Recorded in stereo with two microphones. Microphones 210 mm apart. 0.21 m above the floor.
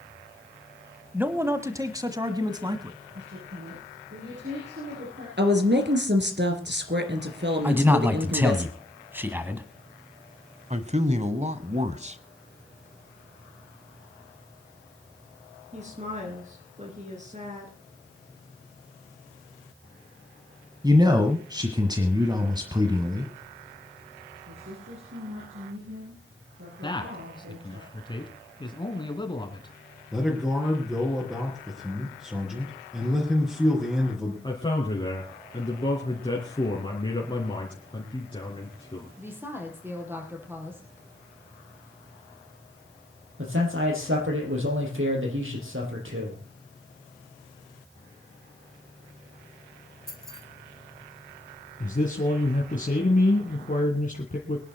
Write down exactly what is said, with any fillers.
No one ought to take such arguments lightly. I was making some stuff to squirt into filaments. I did not like to tell you, she added. I'm feeling a lot worse. He smiles, but he is sad. You know, she continued almost pleadingly. That, said Commissioner Tate, is only a little of it. Let a guard go about with him, Sergeant, and let him feel the end of a... I found her there, and above her dead form I made up my mind to hunt you down and kill you. Besides, the old doctor paused. But since I had suffered, it was only fair that he should suffer too. Is this all you have to say to me? Inquired Mister Pickwick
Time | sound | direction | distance
1.1 | a man speaking | 5° right (ahead or behind) | 1.2 m
3.1 | a woman speaking | 55° right (ahead or behind) | 8 m
5.4 | a woman speaking | 55° right (ahead or behind) | 3 m
7.6 | a man speaking | 10° right (ahead or behind) | 1.8 m
10.7 | a man speaking | 30° right (ahead or behind) | 1.2 m
15.7 | a woman speaking | 35° right (ahead or behind) | 4 m
20.8 | a man speaking | 20° right (ahead or behind) | 1.6 m
24.5 | a woman speaking | 80° right | 8 m
26.8 | a man speaking | 20° left (ahead or behind) | 2.5 m
30.1 | a man speaking | 5° right (ahead or behind) | 4 m
34.4 | a man speaking | 25° left (ahead or behind) | 3.5 m
39.2 | a woman speaking | 10° right (ahead or behind) | 6 m
43.4 | a man speaking | 70° right (ahead or behind) | 6 m
50.1 | keys jangling | centre (ahead or behind) | 3 m
51.8 | a man speaking | 40° left (ahead or behind) | 2.5 m